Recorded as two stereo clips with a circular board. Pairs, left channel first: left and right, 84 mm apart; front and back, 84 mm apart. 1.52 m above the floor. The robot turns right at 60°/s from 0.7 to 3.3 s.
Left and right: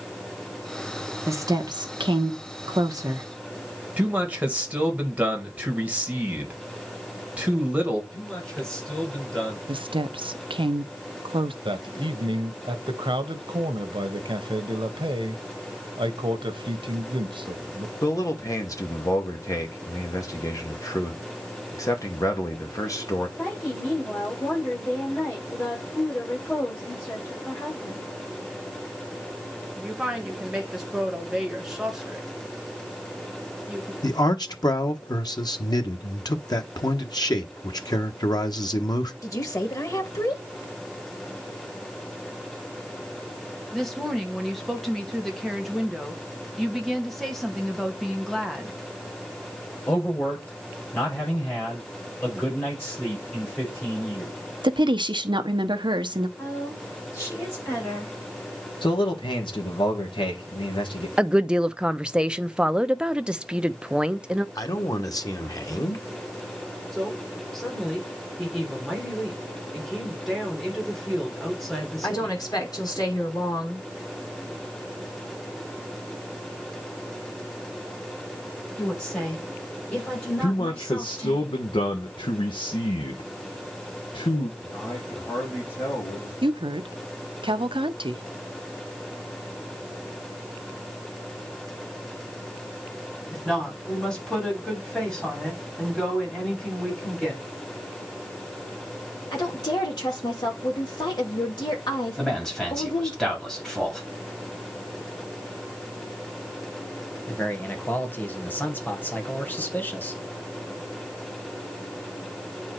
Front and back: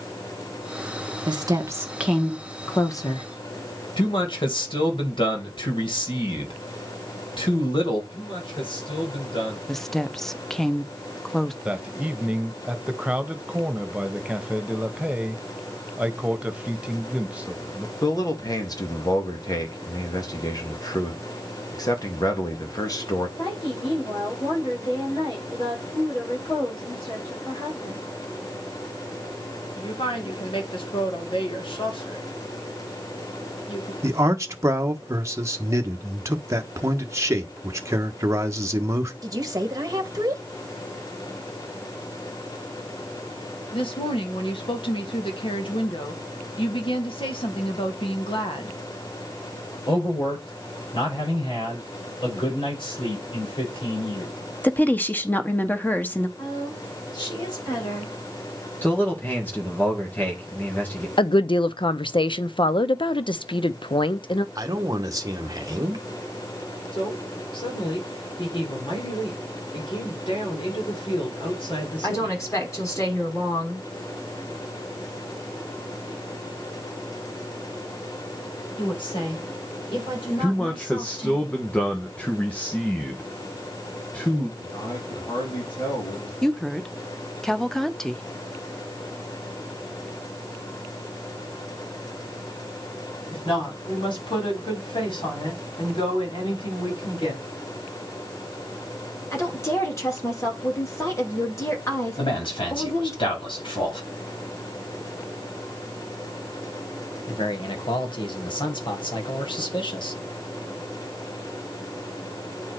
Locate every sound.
1.3 s a woman speaking: 150° right, 1.4 m; by 3.3 s 30° right, 1.4 m
4.0 s a man speaking: 15° right, 2 m
8.1 s a man speaking: 10° left, 5.5 m
9.7 s a woman speaking: 85° right, 0.6 m
11.7 s a man speaking: 105° right, 1.1 m
18.0 s a man speaking: 40° left, 1.8 m
23.4 s a woman speaking: 25° left, 6 m
29.8 s a woman speaking: 5° right, 1.9 m
34.0 s a man speaking: 125° left, 1.2 m
39.2 s a woman speaking: 135° left, 1.6 m
43.7 s a woman speaking: straight ahead, 1.7 m
49.9 s a man speaking: 25° left, 6.5 m
54.6 s a woman speaking: 70° right, 1.0 m
56.4 s a woman speaking: 35° left, 5 m
58.8 s a man speaking: 70° left, 2 m
61.2 s a woman speaking: 10° right, 0.6 m
64.5 s a man speaking: 135° left, 1.2 m
66.9 s a woman speaking: straight ahead, 4 m
72.0 s a woman speaking: 50° left, 6 m
78.8 s a woman speaking: 20° left, 6 m
80.4 s a man speaking: 75° left, 1.2 m
84.6 s a man speaking: 30° left, 4 m
86.4 s a woman speaking: 85° right, 0.8 m
93.3 s a woman speaking: 10° left, 4.5 m
99.3 s a woman speaking: 55° left, 2.5 m
102.2 s a man speaking: 10° left, 4 m
107.3 s a man speaking: 20° left, 1.6 m